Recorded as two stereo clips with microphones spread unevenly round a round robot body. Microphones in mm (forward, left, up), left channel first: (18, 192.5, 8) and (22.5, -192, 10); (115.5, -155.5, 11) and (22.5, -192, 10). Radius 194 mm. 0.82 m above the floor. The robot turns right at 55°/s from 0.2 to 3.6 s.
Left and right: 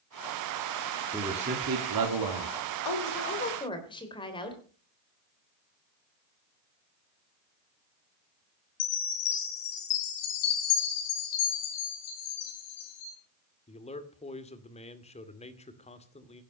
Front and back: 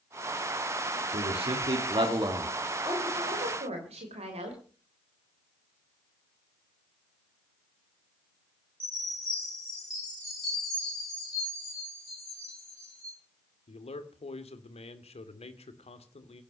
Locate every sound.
1.1 s a man speaking: 175° right, 2.5 m; by 2.5 s 100° right, 2.5 m
2.9 s a woman speaking: 130° left, 3 m; by 4.6 s 170° left, 3 m
8.8 s a chime: 95° left, 5.5 m
13.7 s a man speaking: 15° left, 2.5 m